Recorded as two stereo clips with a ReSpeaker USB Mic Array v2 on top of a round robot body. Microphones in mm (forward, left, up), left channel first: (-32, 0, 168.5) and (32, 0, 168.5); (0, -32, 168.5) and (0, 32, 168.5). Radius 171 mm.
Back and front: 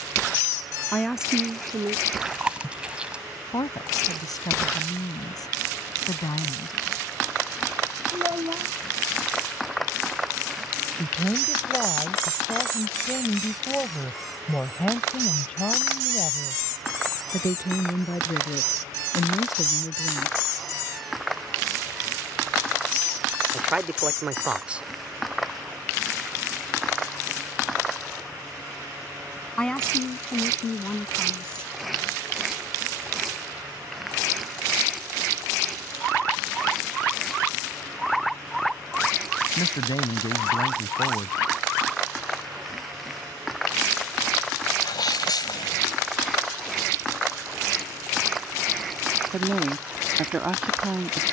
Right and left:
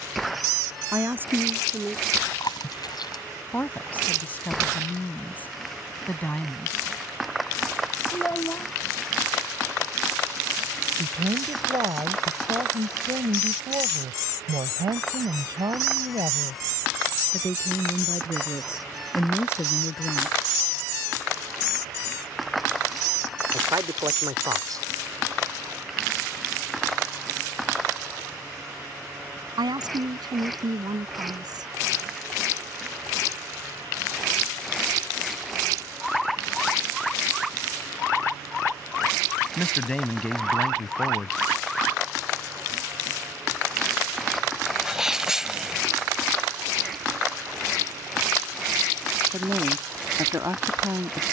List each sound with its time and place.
0.9 s a woman speaking: 120° left; by 2.1 s 5° right
2.2 s chewing: 75° right
3.5 s a woman speaking: 155° right
8.1 s a child speaking: 40° right
10.9 s a woman speaking: 105° left
17.3 s a woman speaking: 145° right
23.5 s a man speaking: 70° left
29.6 s a woman speaking: 100° left
39.6 s a man speaking: 170° right
44.8 s a sneeze: 170° left
49.3 s a woman speaking: 60° left